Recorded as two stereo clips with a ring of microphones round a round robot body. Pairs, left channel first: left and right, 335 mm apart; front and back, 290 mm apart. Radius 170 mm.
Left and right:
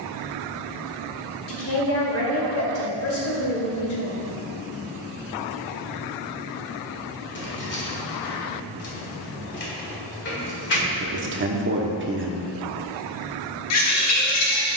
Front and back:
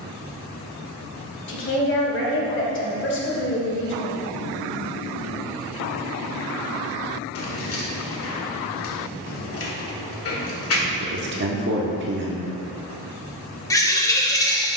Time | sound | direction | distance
1.5 | a woman speaking | 45° left | 2 m
7.3 | keys jangling | 35° left | 1.6 m
11.0 | a man speaking | 135° right | 1.0 m
13.7 | a bird | 75° left | 1.0 m